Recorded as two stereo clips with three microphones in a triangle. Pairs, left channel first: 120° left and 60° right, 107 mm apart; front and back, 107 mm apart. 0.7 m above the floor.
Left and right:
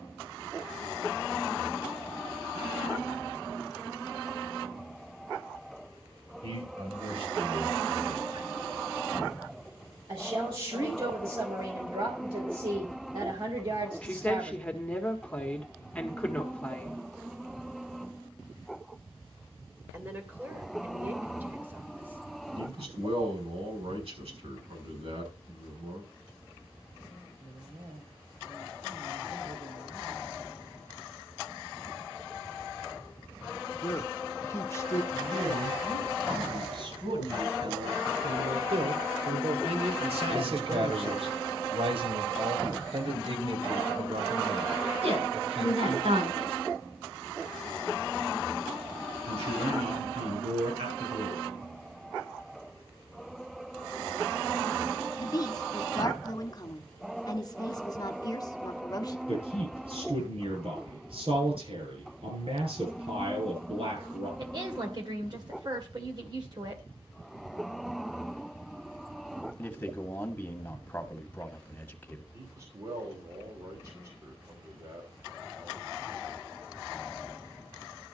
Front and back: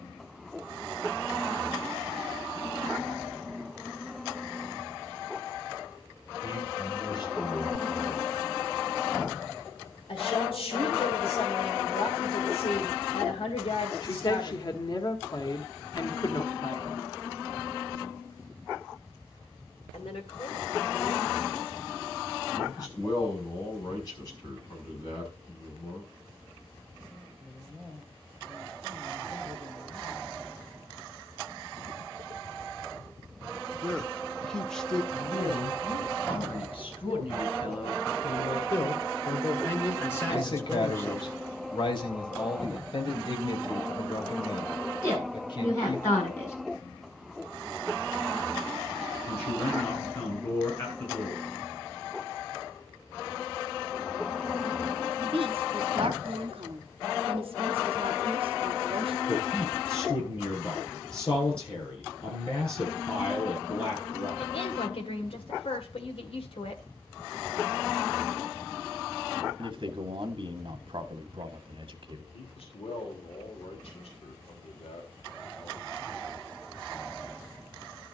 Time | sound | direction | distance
6.4 | a man speaking | 40° right | 3.5 m
10.1 | a woman speaking | 30° right | 3 m
14.0 | a woman speaking | 45° left | 1.6 m
19.9 | a woman speaking | 5° left | 2.5 m
22.6 | a man speaking | 50° right | 5 m
27.4 | a woman speaking | 65° right | 3 m
33.8 | a man speaking | 80° left | 1.1 m
35.1 | a woman speaking | 25° right | 5 m
38.7 | a man speaking | 65° right | 2.5 m
40.3 | a man speaking | 35° right | 2.5 m
45.0 | a woman speaking | 60° right | 7 m
49.3 | a man speaking | 65° right | 5.5 m
55.2 | a woman speaking | 165° left | 1.2 m
59.3 | a man speaking | 35° right | 8.5 m
64.4 | a woman speaking | 15° right | 1.9 m
69.6 | a man speaking | 170° right | 1.7 m
72.3 | a man speaking | 20° right | 3 m